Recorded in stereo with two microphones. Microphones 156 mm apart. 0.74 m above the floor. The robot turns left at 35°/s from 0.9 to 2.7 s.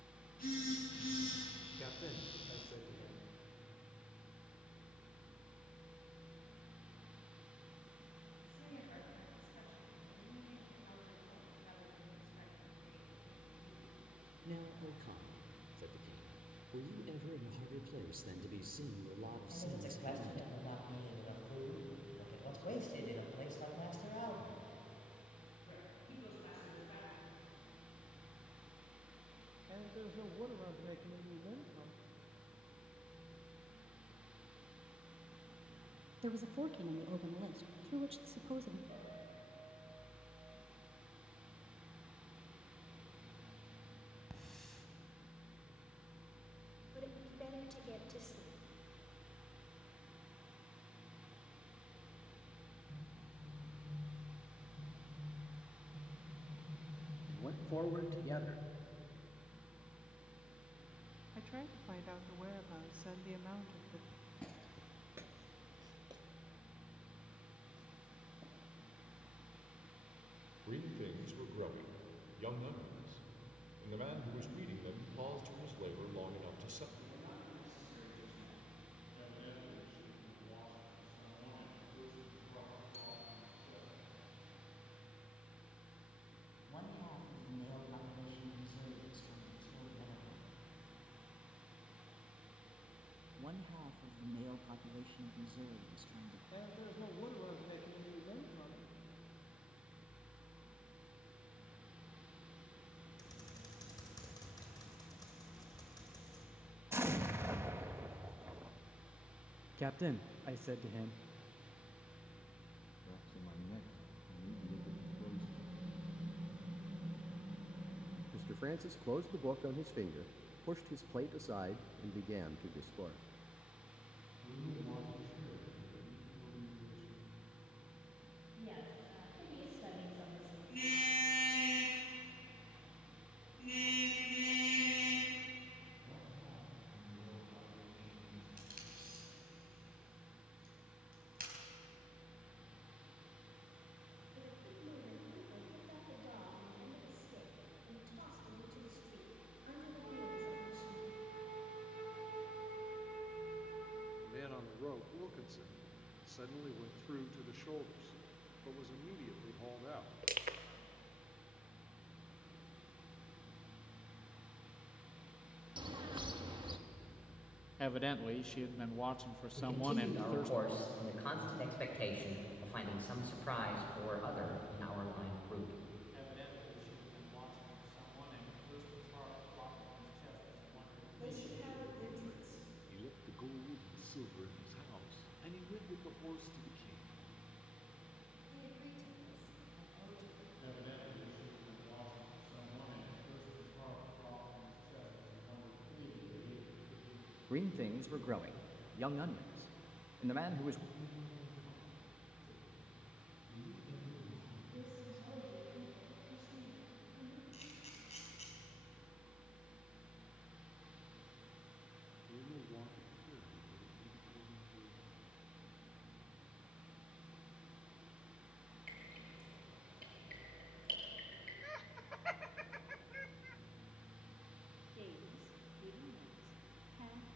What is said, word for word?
"Captain," I said to him. Sitting in our current discussion, do you think Howard felt better than he expected today because of you? "Now, oh come," said the king. "Were you ever in a harder place than to be seeing your lot of I sins wasn't expecting it for not eating enough food. Look at what's wasted in a place like Master Alvin." Right. He goes faster than traffic. And there's no water run to make any new wind come. There was a forking in the open list, through which the supposed... Would it be better to get to sleep? And went forward together. I tried to find out the whereabouts and the amount of the... Three things were growing, young onions, and the man who was feeding them paused from his labor long enough to suck. They were not necessary just now. Evidently they should have been washed in the sun one and first dropped across my chest. One half of the male population reserve is from the Tilghenna. One half of the male population of reserve is from the... And there's no water run to make any new wind from. "Captain," I said to him. "Drops in my neck. I need to get them frozen." Mister Francis closed the book on his finger, pushed his plate aside, and began to discourse. "Do you want a chair to ready for mediation?" "Yes, uh, maybe a study is up the sleeve." What half of the male population is it? With a quick movement, Whitman picked up the dog on the end of a stick and tossed him into the street, under the wheels of the machine. The man on the rope, Wilkinson, suddenly went through to the shoulders, but was immediately hauled out. Evidently, she had been watching for someone and thirsty. We continued our course in the constant expectation of finding some surprise or other in our line of route. Evidently, she had been watching for someone, and a thirsty froth popped in his chest as he wondered if Does she have an interest? He left the gold and silver in his house, and he went with the horse to the king. He agreed to this and rode to the... Evidently, she had been watching for someone, and a thirsty froth popped in his chest as he wondered if any behavior could be... Green things were growing, young onions, and the man who was... "Now, come," said the king. "Were you ever in a hard... There's some elderly people who seem a little..." "They will want a chair ready for mediation." Days, eighty months, passed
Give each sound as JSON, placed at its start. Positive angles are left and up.
{"t": 0.4, "sound": "a phone buzzing", "side_deg": 85, "distance_m": 9.5}
{"t": 1.8, "sound": "a man speaking", "azimuth_deg": 170, "distance_m": 2.5}
{"t": 8.4, "sound": "a woman speaking", "side_deg": 70, "distance_m": 5.0}
{"t": 14.4, "sound": "a man speaking", "side_deg": -75, "distance_m": 1.6}
{"t": 19.5, "sound": "a man speaking", "side_deg": 65, "distance_m": 4.0}
{"t": 25.6, "sound": "a man speaking", "side_deg": 45, "distance_m": 9.5}
{"t": 29.7, "sound": "a man speaking", "side_deg": -30, "distance_m": 1.0}
{"t": 36.2, "sound": "a woman speaking", "side_deg": -40, "distance_m": 1.2}
{"t": 38.9, "sound": "a piano", "side_deg": -50, "distance_m": 4.0}
{"t": 44.3, "sound": "a hiss", "side_deg": 0, "distance_m": 2.5}
{"t": 46.9, "sound": "a woman speaking", "side_deg": 5, "distance_m": 3.0}
{"t": 52.7, "sound": "a phone buzzing", "side_deg": 10, "distance_m": 4.5}
{"t": 57.3, "sound": "a man speaking", "side_deg": 20, "distance_m": 1.7}
{"t": 61.4, "sound": "a woman speaking", "side_deg": -10, "distance_m": 1.0}
{"t": 64.1, "sound": "footsteps", "side_deg": 15, "distance_m": 1.0}
{"t": 70.7, "sound": "a man speaking", "side_deg": -60, "distance_m": 2.0}
{"t": 77.0, "sound": "a man speaking", "side_deg": -50, "distance_m": 7.0}
{"t": 79.1, "sound": "a man speaking", "side_deg": 60, "distance_m": 9.0}
{"t": 82.9, "sound": "a bicycle bell", "side_deg": 45, "distance_m": 2.5}
{"t": 86.7, "sound": "a man speaking", "side_deg": 35, "distance_m": 4.0}
{"t": 93.4, "sound": "a man speaking", "side_deg": -35, "distance_m": 0.8}
{"t": 96.5, "sound": "a man speaking", "side_deg": 35, "distance_m": 1.6}
{"t": 103.2, "sound": "typing on a keyboard", "side_deg": 25, "distance_m": 3.5}
{"t": 106.9, "sound": "an explosion", "side_deg": -15, "distance_m": 0.7}
{"t": 109.8, "sound": "a man speaking", "side_deg": -15, "distance_m": 0.5}
{"t": 113.0, "sound": "a man speaking", "side_deg": 35, "distance_m": 1.3}
{"t": 114.5, "sound": "typing on a keyboard", "side_deg": -30, "distance_m": 8.0}
{"t": 118.3, "sound": "a man speaking", "side_deg": -20, "distance_m": 0.5}
{"t": 124.4, "sound": "a man speaking", "side_deg": 0, "distance_m": 5.5}
{"t": 128.6, "sound": "a woman speaking", "side_deg": -15, "distance_m": 4.5}
{"t": 130.7, "sound": "a car horn", "side_deg": 80, "distance_m": 9.5}
{"t": 136.0, "sound": "a man speaking", "side_deg": -20, "distance_m": 9.5}
{"t": 138.6, "sound": "tape being pulled", "side_deg": -80, "distance_m": 4.5}
{"t": 144.3, "sound": "a woman speaking", "side_deg": -80, "distance_m": 4.5}
{"t": 150.0, "sound": "a flute", "side_deg": -75, "distance_m": 4.5}
{"t": 154.2, "sound": "a man speaking", "side_deg": 0, "distance_m": 1.3}
{"t": 160.2, "sound": "crushing", "side_deg": -70, "distance_m": 0.8}
{"t": 165.8, "sound": "a bird", "side_deg": -30, "distance_m": 1.2}
{"t": 167.8, "sound": "a man speaking", "side_deg": 5, "distance_m": 0.8}
{"t": 169.6, "sound": "a man speaking", "side_deg": 10, "distance_m": 4.0}
{"t": 176.1, "sound": "a man speaking", "side_deg": -5, "distance_m": 7.0}
{"t": 181.2, "sound": "a woman speaking", "side_deg": -20, "distance_m": 4.5}
{"t": 182.9, "sound": "a man speaking", "side_deg": 10, "distance_m": 1.3}
{"t": 188.5, "sound": "a woman speaking", "side_deg": -25, "distance_m": 5.5}
{"t": 190.6, "sound": "a man speaking", "side_deg": 30, "distance_m": 7.5}
{"t": 197.5, "sound": "a man speaking", "side_deg": -15, "distance_m": 1.0}
{"t": 200.9, "sound": "a man speaking", "side_deg": 20, "distance_m": 9.0}
{"t": 204.7, "sound": "a woman speaking", "side_deg": -65, "distance_m": 6.0}
{"t": 207.5, "sound": "a camera shutter", "side_deg": 45, "distance_m": 4.5}
{"t": 212.3, "sound": "a man speaking", "side_deg": 10, "distance_m": 1.5}
{"t": 218.9, "sound": "dripping", "side_deg": -80, "distance_m": 6.0}
{"t": 221.6, "sound": "laughter", "side_deg": 0, "distance_m": 0.5}
{"t": 224.9, "sound": "a woman speaking", "side_deg": -50, "distance_m": 1.7}